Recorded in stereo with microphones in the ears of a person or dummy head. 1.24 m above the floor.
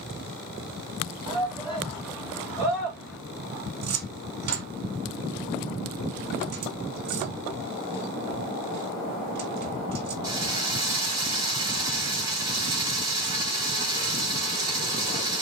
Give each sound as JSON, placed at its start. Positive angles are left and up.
{"t": 1.3, "sound": "a shout", "side_deg": -20, "distance_m": 0.9}
{"t": 3.8, "sound": "a cupboard door", "side_deg": -50, "distance_m": 1.4}
{"t": 10.2, "sound": "a drill", "side_deg": -20, "distance_m": 3.0}